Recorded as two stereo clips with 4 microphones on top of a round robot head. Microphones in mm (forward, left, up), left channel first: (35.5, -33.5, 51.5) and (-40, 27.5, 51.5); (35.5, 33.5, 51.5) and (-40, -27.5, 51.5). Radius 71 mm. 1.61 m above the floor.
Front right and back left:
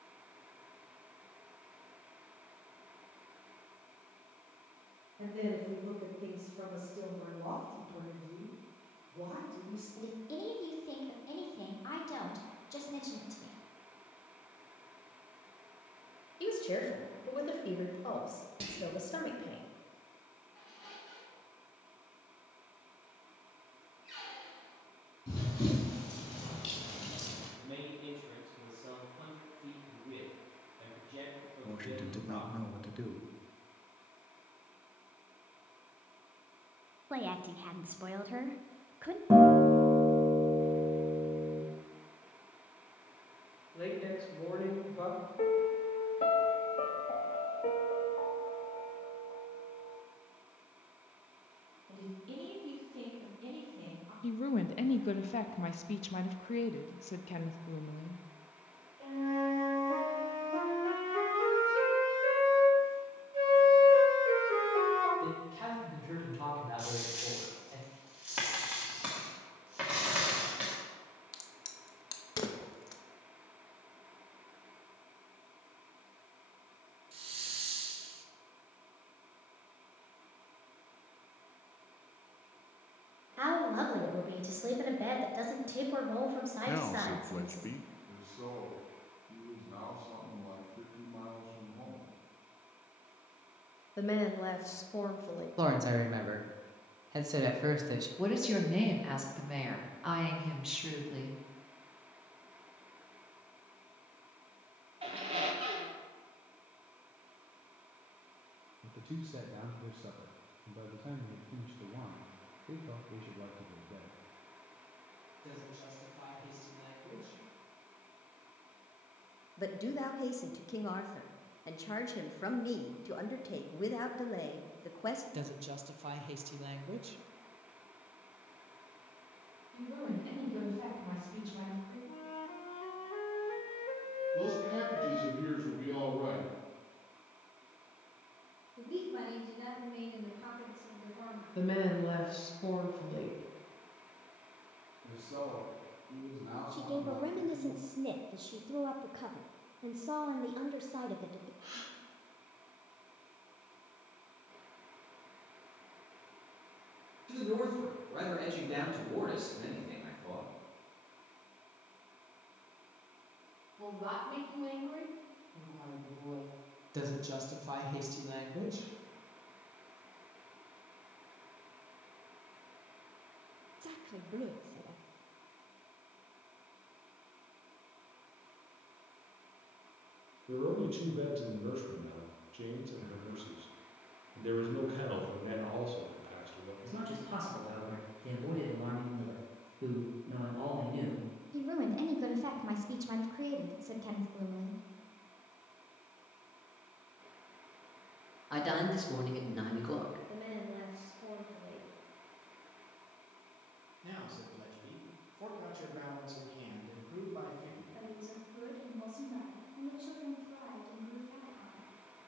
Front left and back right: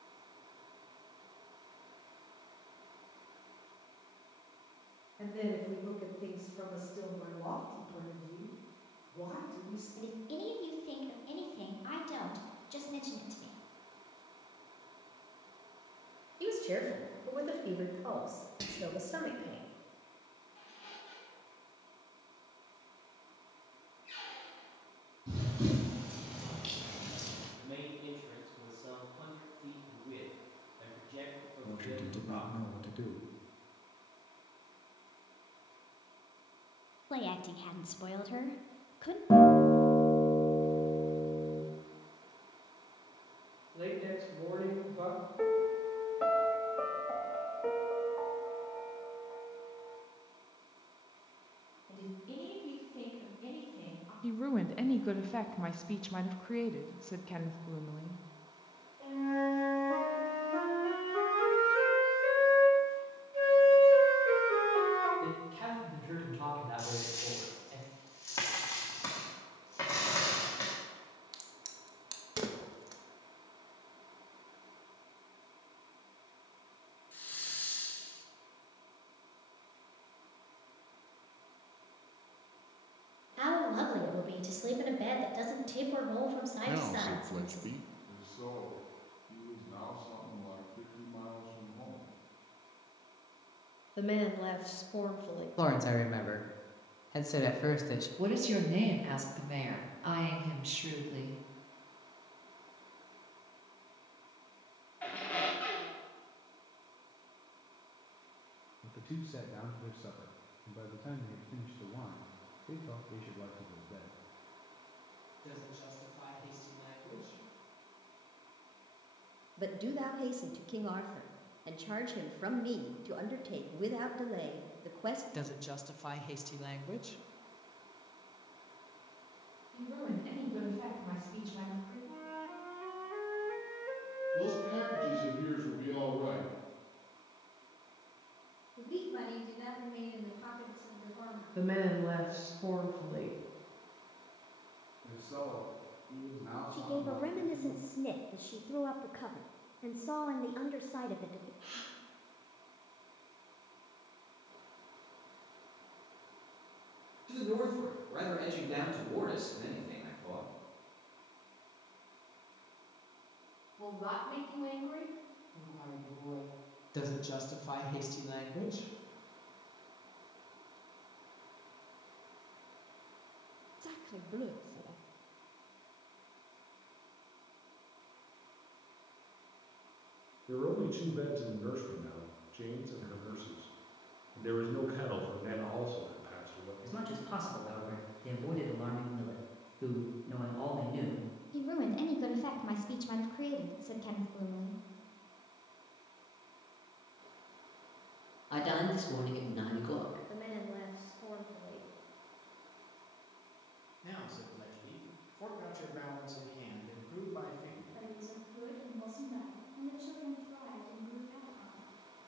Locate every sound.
5.2 s a woman speaking: 120° left, 2 m; by 9.9 s 95° left, 4.5 m
10.0 s a woman speaking: 20° left, 1.3 m
16.4 s a woman speaking: 80° right, 1.4 m
18.6 s whispering: 170° left, 1.2 m
20.6 s a squeak: 55° left, 3 m
25.3 s running footsteps: 95° right, 2.5 m; by 27.5 s 15° left, 2 m
27.6 s a man speaking: straight behind, 2 m
31.6 s a man speaking: 45° left, 1.0 m
37.1 s a woman speaking: 70° left, 0.6 m
39.3 s a guitar: 85° left, 1.0 m
43.7 s a woman speaking: 115° right, 2.5 m
45.4 s a piano: 50° right, 0.7 m
51.9 s a woman speaking: 105° left, 3 m
54.2 s a woman speaking: 45° right, 0.5 m
59.0 s a flute: straight behind, 2.0 m
65.2 s a man speaking: 160° right, 4 m
66.8 s a dropped coin: 75° left, 1.1 m
71.3 s a crack: 90° right, 0.7 m
77.1 s a hiss: 115° left, 0.6 m
83.4 s a woman speaking: 150° right, 1.3 m
86.7 s a man speaking: 100° right, 0.5 m
88.1 s a man speaking: 80° left, 1.7 m
94.0 s a woman speaking: 20° left, 0.8 m
95.6 s a man speaking: 90° left, 0.7 m
98.2 s a woman speaking: 135° right, 1.3 m
105.0 s a squeak: 115° left, 0.9 m
108.8 s a man speaking: 110° left, 0.6 m
115.4 s a woman speaking: 75° left, 4 m
119.6 s a woman speaking: 95° right, 0.8 m
125.3 s a woman speaking: 125° left, 0.6 m
129.7 s a woman speaking: straight behind, 3.5 m
132.1 s a flute: 65° right, 0.7 m
134.3 s a man speaking: 40° left, 3 m
138.8 s a woman speaking: 85° left, 3.5 m
141.6 s a woman speaking: 70° right, 1.4 m
145.0 s a man speaking: 150° left, 2.5 m
146.7 s a woman speaking: 105° left, 0.5 m
151.6 s a gasp: 165° right, 1.8 m
157.3 s a man speaking: straight behind, 2 m
163.8 s a woman speaking: 90° left, 3 m
166.9 s a woman speaking: 90° left, 1.5 m
173.8 s a woman speaking: 175° left, 0.6 m
180.5 s a man speaking: 155° left, 1.7 m
186.8 s a man speaking: 130° left, 1.5 m
191.5 s a woman speaking: 85° left, 1.0 m
198.5 s a man speaking: 55° left, 1.6 m
200.3 s a woman speaking: 115° left, 1.5 m
204.0 s a man speaking: 95° left, 2.5 m
207.9 s a woman speaking: 140° right, 4 m